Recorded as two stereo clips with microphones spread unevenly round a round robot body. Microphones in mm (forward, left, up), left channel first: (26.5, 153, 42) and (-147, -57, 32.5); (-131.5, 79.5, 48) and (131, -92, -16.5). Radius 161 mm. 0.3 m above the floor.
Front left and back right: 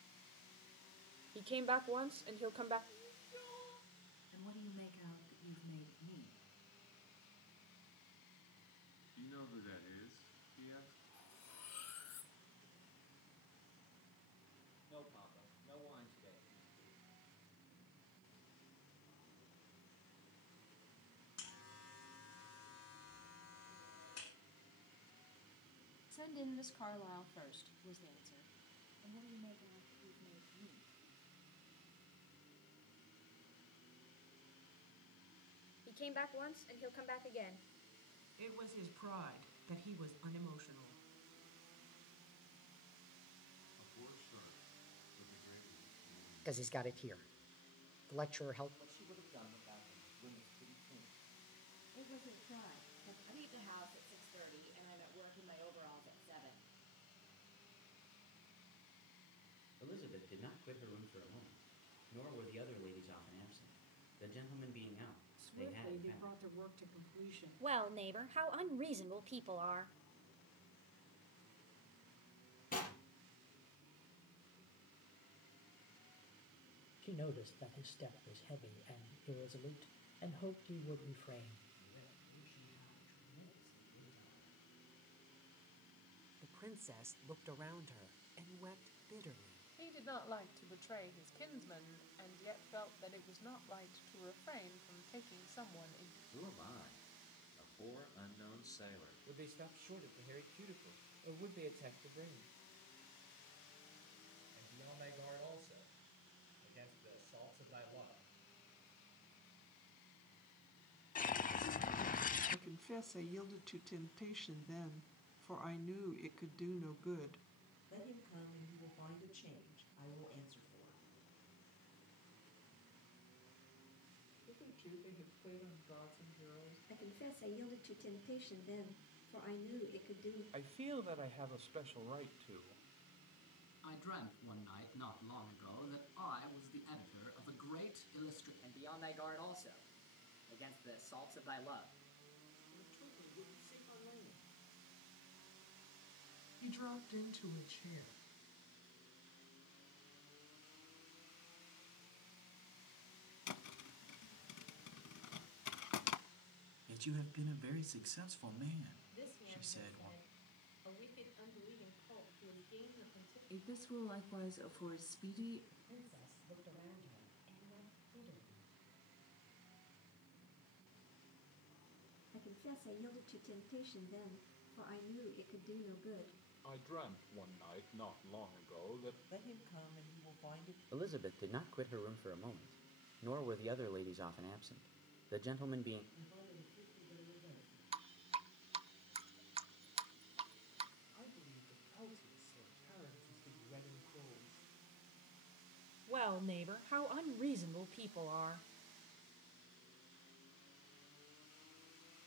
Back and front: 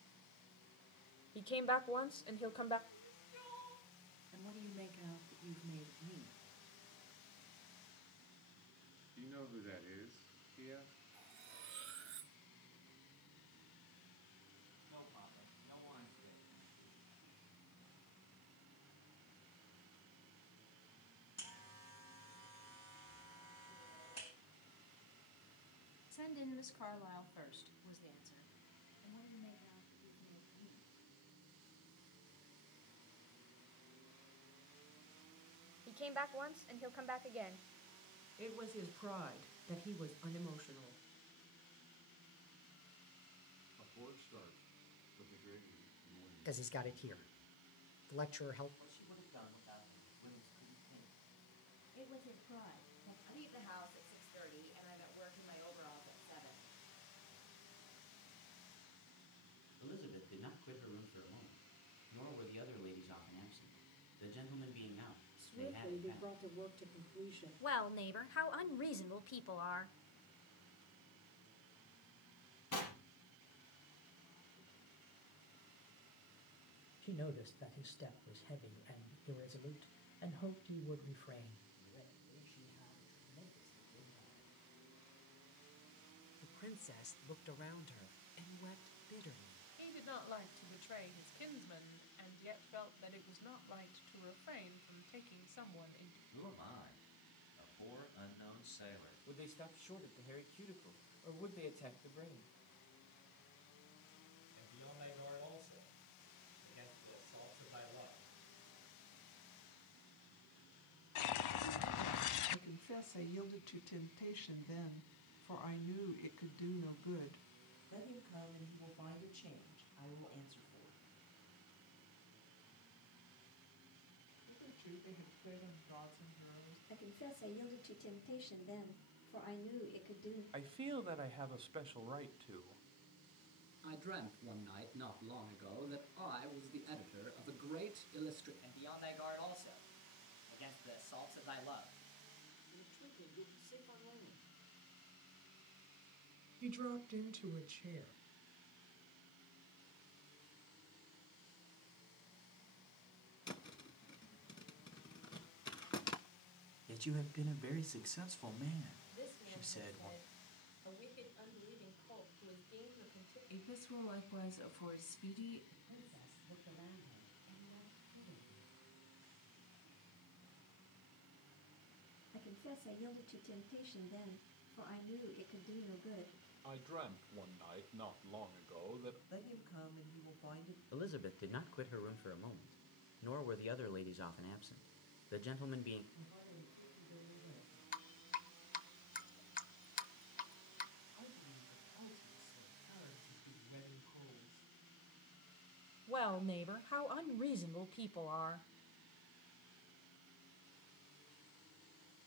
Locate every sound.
1.4 s a woman speaking: 135° right, 0.9 m
2.9 s crying: 125° left, 2.5 m
4.3 s a woman speaking: 45° left, 4 m
9.2 s a man speaking: 50° left, 3.5 m
11.1 s cutlery clinking: 15° left, 2.5 m
14.9 s a man speaking: 120° left, 9 m
21.4 s a buzzer: 75° left, 6 m
26.1 s a woman speaking: 120° left, 3 m
29.0 s a woman speaking: 160° left, 4.5 m
35.9 s a woman speaking: 30° left, 1.0 m
38.4 s a woman speaking: 125° right, 3.5 m
43.8 s a man speaking: 65° left, 3 m
46.5 s a man speaking: 135° left, 1.0 m
48.8 s a man speaking: 155° left, 9 m
51.9 s a woman speaking: 100° left, 3 m
53.2 s a woman speaking: 165° left, 3.5 m
59.8 s a man speaking: 110° left, 7.5 m
65.4 s a woman speaking: 140° right, 4 m
67.6 s a woman speaking: straight behind, 1.1 m
72.7 s knocking: 110° left, 7 m
77.0 s a man speaking: 95° left, 1.7 m
81.8 s a man speaking: 75° left, 6.5 m
86.4 s a woman speaking: 170° left, 0.9 m
89.8 s a woman speaking: 125° left, 1.7 m
96.3 s a man speaking: 125° left, 4.5 m
99.3 s a man speaking: 145° right, 1.6 m
104.5 s a man speaking: 175° left, 7 m
111.2 s a whoosh: 110° left, 0.5 m
112.5 s a woman speaking: 140° left, 2.5 m
117.9 s a woman speaking: 105° left, 8.5 m
124.5 s a woman speaking: 115° left, 7.5 m
126.9 s a woman speaking: 95° left, 6 m
130.5 s a man speaking: 80° right, 1.3 m
133.8 s a man speaking: 30° left, 4 m
138.6 s a man speaking: 125° left, 3.5 m
142.7 s a man speaking: 90° left, 8 m
146.6 s a woman speaking: 20° left, 2.5 m
153.5 s a thud: 70° left, 0.7 m
156.9 s a man speaking: 120° right, 2 m
159.1 s a woman speaking: 85° left, 7.5 m
163.5 s a woman speaking: 125° left, 3.5 m
165.7 s a woman speaking: 165° left, 8.5 m
172.3 s a woman speaking: 90° left, 3.5 m
176.6 s a man speaking: 10° right, 1.2 m
179.3 s a woman speaking: 105° left, 1.9 m
180.9 s a man speaking: 170° left, 1.0 m
186.1 s a man speaking: 145° left, 9.5 m
187.9 s dripping: 155° right, 0.7 m
191.1 s a woman speaking: 130° left, 7.5 m
196.1 s a woman speaking: 135° right, 1.0 m